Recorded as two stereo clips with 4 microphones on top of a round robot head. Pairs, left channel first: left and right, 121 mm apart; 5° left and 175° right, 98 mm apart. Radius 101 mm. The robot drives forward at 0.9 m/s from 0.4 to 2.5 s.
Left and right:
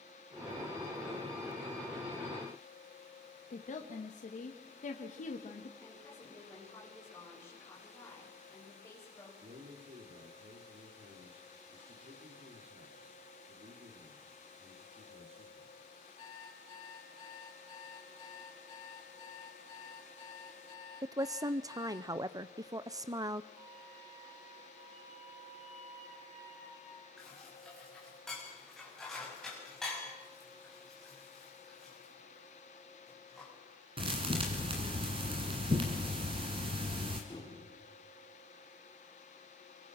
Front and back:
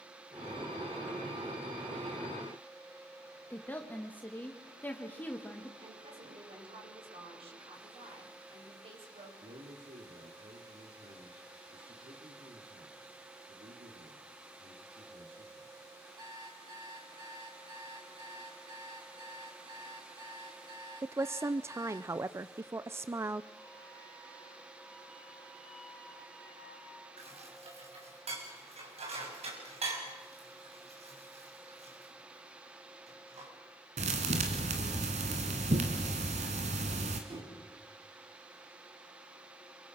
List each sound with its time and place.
3.5 s a woman speaking: 80° left, 2 m
5.8 s a woman speaking: 160° left, 7.5 m
9.4 s a man speaking: 135° right, 3 m
16.2 s an alarm clock: 140° left, 9 m
21.0 s a woman speaking: 125° right, 0.6 m
23.6 s a flute: 85° right, 8.5 m
27.2 s dishes clattering: 175° left, 6.5 m
34.0 s a thud: 150° right, 2.0 m
37.3 s a microwave: 155° left, 9.5 m